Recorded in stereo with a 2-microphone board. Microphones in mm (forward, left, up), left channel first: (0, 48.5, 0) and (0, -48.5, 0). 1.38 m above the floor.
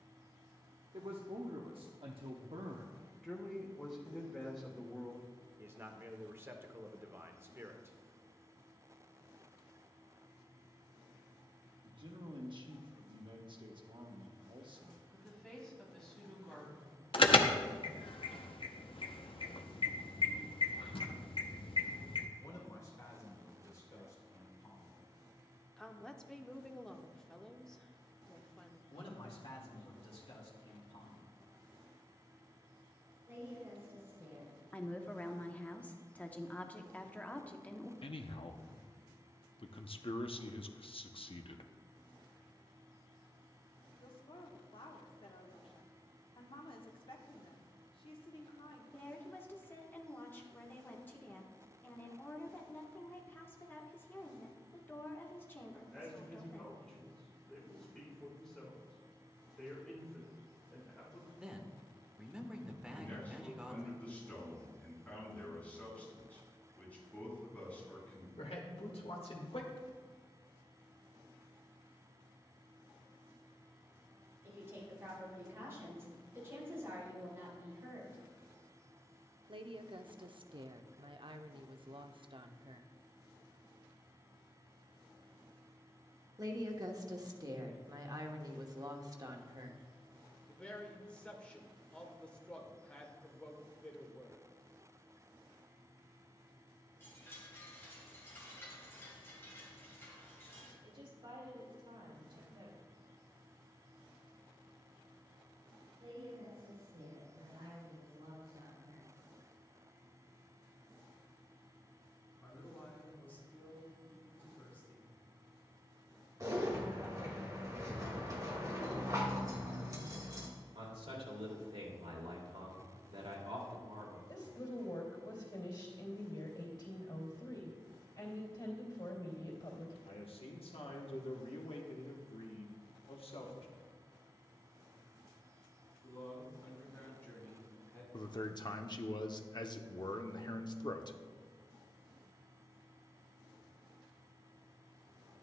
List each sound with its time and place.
0.9 s a man speaking: 70° right (ahead or behind), 0.7 m
3.2 s a man speaking: 10° left (ahead or behind), 1.1 m
5.6 s a man speaking: 25° right (ahead or behind), 0.8 m
11.8 s a man speaking: 55° right (ahead or behind), 1.1 m
15.1 s a woman speaking: 5° left (ahead or behind), 2.5 m
17.1 s an alarm: 65° left (ahead or behind), 0.7 m
22.4 s a man speaking: 35° left (ahead or behind), 1.8 m
25.8 s a woman speaking: 5° left (ahead or behind), 0.7 m
28.9 s a man speaking: 70° left (ahead or behind), 1.9 m
33.3 s a woman speaking: 25° right (ahead or behind), 3 m
34.7 s a woman speaking: 15° left (ahead or behind), 0.8 m
38.0 s a man speaking: 70° left (ahead or behind), 0.6 m
44.0 s a woman speaking: 65° left (ahead or behind), 1.2 m
48.9 s a woman speaking: 25° left (ahead or behind), 1.3 m
55.9 s a man speaking: 5° left (ahead or behind), 1.8 m
61.4 s a man speaking: 10° right (ahead or behind), 1.2 m
62.9 s a man speaking: 15° left (ahead or behind), 3.5 m
68.4 s a man speaking: 80° left, 1.6 m
74.4 s a woman speaking: 25° right (ahead or behind), 4 m
79.5 s a woman speaking: 60° right (ahead or behind), 0.6 m
86.4 s a woman speaking: 40° right (ahead or behind), 1.0 m
90.5 s a man speaking: 10° left (ahead or behind), 1.1 m
97.0 s a chime: 25° left (ahead or behind), 2.5 m
100.8 s a woman speaking: 65° right (ahead or behind), 2.5 m
106.0 s a woman speaking: 85° right, 3.5 m
112.4 s a man speaking: 20° left (ahead or behind), 3 m
116.4 s a zipper: 35° right (ahead or behind), 2 m
120.8 s a man speaking: 85° right, 2.5 m
124.3 s a woman speaking: 50° left (ahead or behind), 2.5 m
130.1 s a man speaking: 75° left (ahead or behind), 1.1 m
136.0 s a man speaking: 25° left (ahead or behind), 3 m
138.1 s a man speaking: 50° left (ahead or behind), 0.7 m